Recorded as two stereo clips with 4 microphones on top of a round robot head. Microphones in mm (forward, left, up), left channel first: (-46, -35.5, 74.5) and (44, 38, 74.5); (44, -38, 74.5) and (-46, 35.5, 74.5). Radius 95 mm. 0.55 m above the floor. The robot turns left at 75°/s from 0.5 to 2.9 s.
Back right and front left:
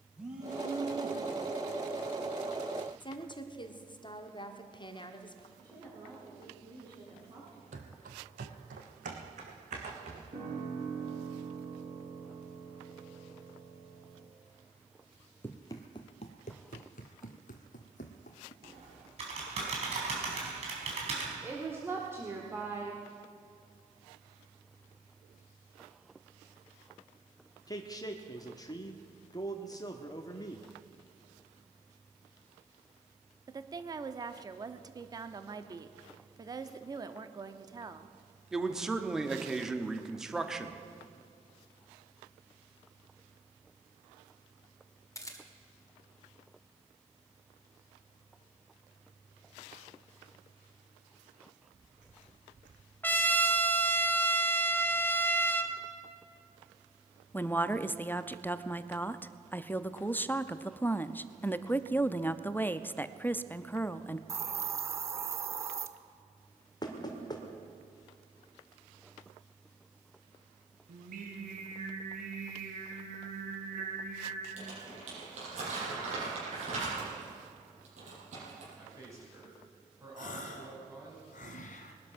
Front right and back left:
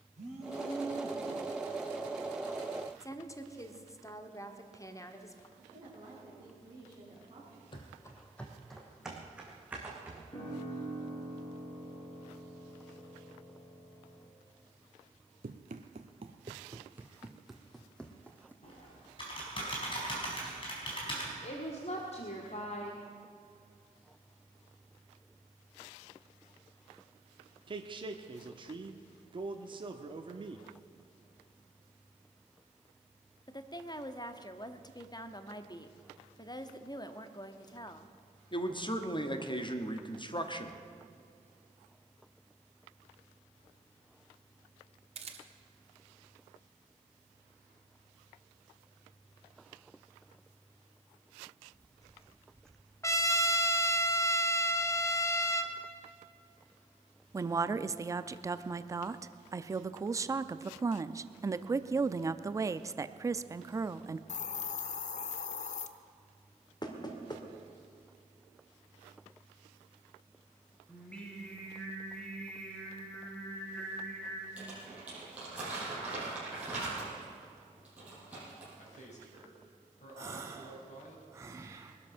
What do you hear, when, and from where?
0.1 s a phone buzzing: 125° left, 5 m; by 2.9 s 55° right, 5 m
3.0 s a woman speaking: 100° right, 1.3 m
5.6 s a woman speaking: 85° left, 6.5 m
7.7 s running footsteps: 10° left, 1.3 m; by 10.2 s 65° left, 4 m
10.3 s a piano: 15° left, 8 m
15.4 s running footsteps: 150° left, 1.1 m; by 18.5 s 115° right, 1.8 m
18.6 s typing on a keyboard: 5° left, 4.5 m
21.4 s a woman speaking: 30° right, 1.7 m
27.7 s a man speaking: 170° left, 1.0 m
33.5 s a woman speaking: straight ahead, 1.0 m
38.5 s a man speaking: 45° right, 1.3 m
45.1 s a camera shutter: 160° left, 1.7 m
51.5 s footsteps: 10° left, 1.7 m; by 52.9 s 55° left, 1.3 m
53.0 s a trumpet: 80° right, 1.2 m
57.3 s a woman speaking: 165° left, 0.6 m
64.3 s a hiss: 25° right, 0.7 m
66.8 s knocking: 90° right, 2 m
70.9 s singing: 40° left, 2.5 m
74.6 s crumpling: 60° left, 8 m
78.8 s a man speaking: 25° right, 4 m
80.2 s a gasp: 150° right, 1.2 m